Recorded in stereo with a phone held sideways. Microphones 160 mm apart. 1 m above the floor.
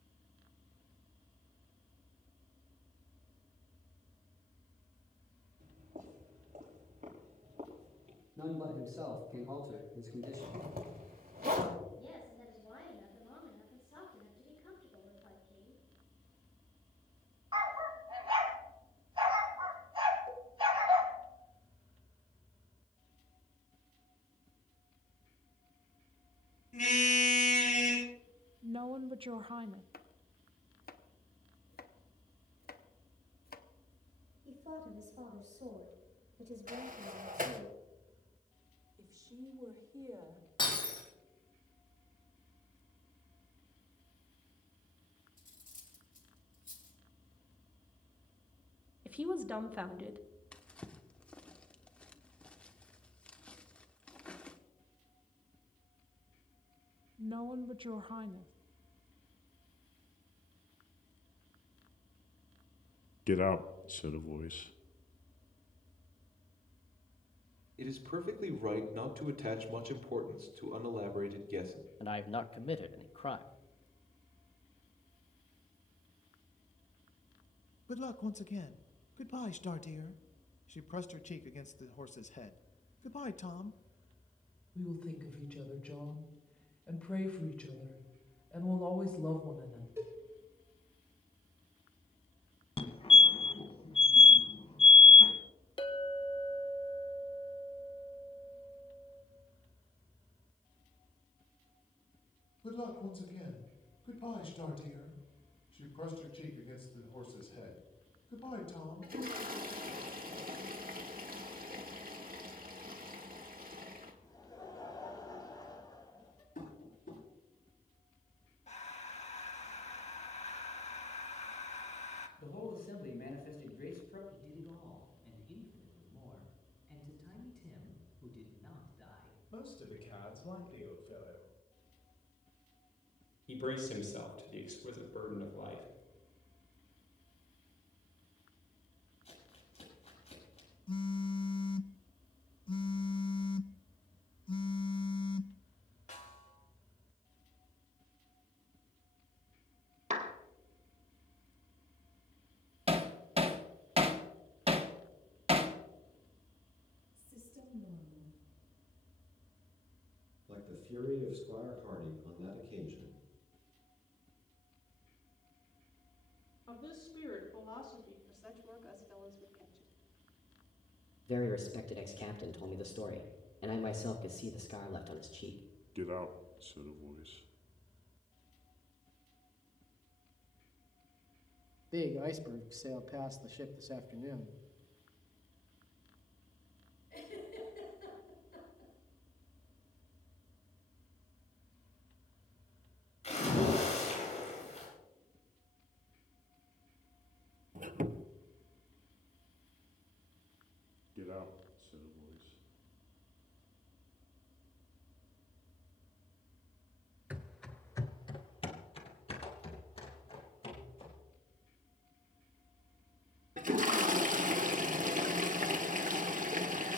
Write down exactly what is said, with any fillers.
None but himself can alter his condition. Yes, and that is wide enough and long enough and soft enough to be comfortable, replied Katie. No one but your Highness. He thought of his father's sword, but his grandfather too. If she were here... If he was dumbfounded, no one but your Highness. Get out, said a voice. It is perfectly right not to attach much importance to unelaborated guessing. And I have not committed any crime. Good luck once again. Goodbye, Stardeer. She pressed her cheek against the horse's head. Goodbye, Tom. We will think of each other, John, and pray for each other, and we'll always love one another. Good luck once again. Goodbye, Stardeer. She pressed her cheek against the horse's head. Goodbye, Tom. The whole assembly manifested great surprise. Did it all, and infinitely more. And to Tiny Tim, who did not die. Most of the cats like the old fellow. He braced himself to the exquisite burden of life. System normal. Like the fury of Squire Harding on that occasion. Of this spirit, philosophy for such work us fellows would catch it. Very respected ex-captain told me the story, and I myself could see the scar left on his cheek. Get out, said a voice. Big iceberg sailed past the ship this afternoon. Get out, said a voice.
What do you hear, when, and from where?
5.6 s footsteps: 70° right (ahead or behind), 6 m; by 8.2 s 45° right (ahead or behind), 5.5 m
8.4 s a man speaking: 15° right (ahead or behind), 6.5 m
10.2 s a zipper: 75° right (ahead or behind), 3.5 m
12.0 s a woman speaking: 35° left (ahead or behind), 7.5 m
17.5 s a dog barking: 35° right (ahead or behind), 2 m
20.3 s a cowbell: 70° right (ahead or behind), 2 m
26.7 s a car horn: 55° left (ahead or behind), 8 m
28.6 s a woman speaking: 35° right (ahead or behind), 0.6 m
29.9 s chopping: 85° left, 0.8 m
34.5 s a woman speaking: 55° right (ahead or behind), 6.5 m
36.7 s a sliding door: 65° right (ahead or behind), 1.6 m
39.0 s a woman speaking: 25° right (ahead or behind), 2.5 m
40.6 s breaking glass: 30° left (ahead or behind), 5 m
45.4 s cutlery clinking: 60° left (ahead or behind), 3 m
49.0 s a woman speaking: 10° right (ahead or behind), 1.3 m
50.5 s a drawer: 10° left (ahead or behind), 1.1 m
57.2 s a woman speaking: 35° right (ahead or behind), 0.6 m
63.3 s a man speaking: 60° left (ahead or behind), 0.5 m
67.8 s a man speaking: 75° right (ahead or behind), 2.5 m
72.0 s a man speaking: 40° left (ahead or behind), 0.8 m
77.9 s a man speaking: 50° left (ahead or behind), 0.9 m
84.8 s a woman speaking: 10° left (ahead or behind), 4.5 m
90.0 s a cowbell: 15° right (ahead or behind), 7.5 m
92.8 s a fire alarm: 40° left (ahead or behind), 1.7 m
95.8 s a clink: 35° left (ahead or behind), 1.4 m
102.6 s a man speaking: 40° left (ahead or behind), 6 m
109.0 s a toilet flushing: 70° right (ahead or behind), 2 m
114.2 s laughter: 25° left (ahead or behind), 6 m
116.5 s tapping: 65° left (ahead or behind), 10 m
118.7 s breathing: 45° left (ahead or behind), 1.4 m
122.4 s a man speaking: 85° left, 6 m
124.3 s a man speaking: 5° left (ahead or behind), 8 m
129.5 s a man speaking: 35° left (ahead or behind), 5 m
133.5 s a man speaking: 60° left (ahead or behind), 4 m
139.2 s crumpling: 45° left (ahead or behind), 7 m
140.9 s a phone buzzing: 35° left (ahead or behind), 0.6 m
146.1 s a snare drum: 55° left (ahead or behind), 3 m
150.1 s a clap: 50° right (ahead or behind), 1.8 m
152.9 s hammering: 40° right (ahead or behind), 1.2 m
157.2 s a woman speaking: 80° right, 5 m
160.5 s a man speaking: 45° right (ahead or behind), 4 m
166.7 s a woman speaking: 30° left (ahead or behind), 2.5 m
168.3 s a woman speaking: centre (ahead or behind), 10 m
171.3 s a man speaking: 45° left (ahead or behind), 1.7 m
175.9 s a man speaking: 40° right (ahead or behind), 1.0 m
181.9 s a man speaking: 25° right (ahead or behind), 1.3 m
187.1 s a giggle: 90° left, 6 m
193.2 s a splash: 45° left (ahead or behind), 8.5 m
197.8 s a squeak: 60° right (ahead or behind), 0.6 m
201.2 s a man speaking: 55° right (ahead or behind), 1.4 m
207.3 s running footsteps: 10° right (ahead or behind), 1.1 m; by 211.2 s 40° left (ahead or behind), 5 m
213.6 s a toilet flushing: 60° right (ahead or behind), 1.2 m